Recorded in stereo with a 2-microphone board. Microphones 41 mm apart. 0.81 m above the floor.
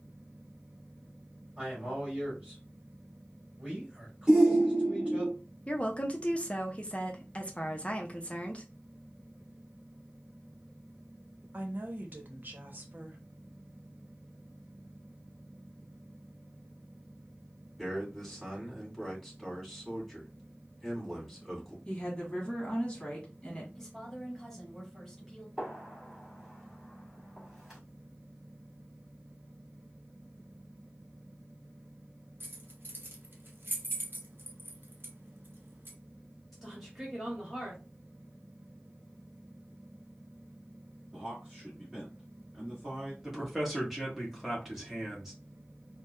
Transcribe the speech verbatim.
I am all yours. We are closest to each other. You're welcome to do so, he said, as far as I am concerned. I know you didn't, Jasper. There the sun and bright stars sojourned, emblems of... He had the river on his right, and it... His father and cousin were first appealed. Staunch cricket on the hearth. The hocks should be bent, and the thigh... The professor gently clapped his hands.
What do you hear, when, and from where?
1.6 s a man speaking: 30° right (ahead or behind), 2 m
4.3 s a shout: 10° right (ahead or behind), 1.9 m
5.7 s a woman speaking: 30° left (ahead or behind), 0.6 m
11.5 s a woman speaking: 50° right (ahead or behind), 0.9 m
17.8 s a man speaking: centre (ahead or behind), 2.5 m
21.9 s a woman speaking: 15° left (ahead or behind), 1.5 m
23.8 s a woman speaking: 5° left (ahead or behind), 1.7 m
25.6 s a gunshot: 10° right (ahead or behind), 2.5 m
32.4 s keys jangling: 55° right (ahead or behind), 0.9 m
36.5 s a woman speaking: centre (ahead or behind), 2.0 m
41.1 s a man speaking: 15° right (ahead or behind), 1.7 m
43.2 s a man speaking: 5° right (ahead or behind), 1.3 m